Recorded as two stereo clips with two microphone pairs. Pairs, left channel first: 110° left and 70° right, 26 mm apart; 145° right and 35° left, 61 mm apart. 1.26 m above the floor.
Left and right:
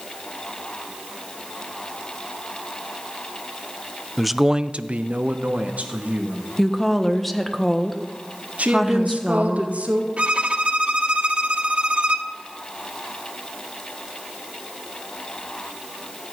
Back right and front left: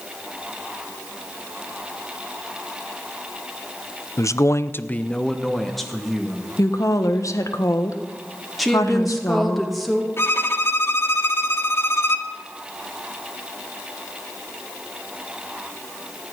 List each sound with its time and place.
4.2 s a man speaking: 170° right, 0.6 m; by 6.5 s 50° right, 1.9 m
6.6 s a woman speaking: 170° right, 1.2 m
8.6 s a woman speaking: 55° right, 1.6 m
10.2 s a violin: 100° right, 1.1 m